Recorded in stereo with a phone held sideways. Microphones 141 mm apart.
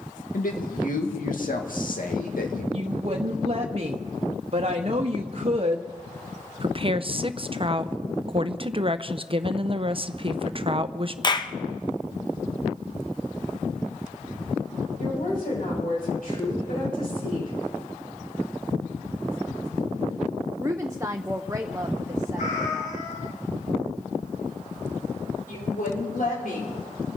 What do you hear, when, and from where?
0.3 s a man speaking: 75° left (ahead or behind), 2.5 m
2.7 s a woman speaking: 45° right (ahead or behind), 1.0 m
6.6 s a woman speaking: 40° right (ahead or behind), 0.7 m
11.2 s a clap: 30° left (ahead or behind), 0.9 m
15.0 s a woman speaking: 90° left, 8.5 m
20.6 s a woman speaking: 20° right (ahead or behind), 0.7 m
22.4 s a cat meowing: 60° left (ahead or behind), 4 m
25.5 s a woman speaking: 70° left (ahead or behind), 6 m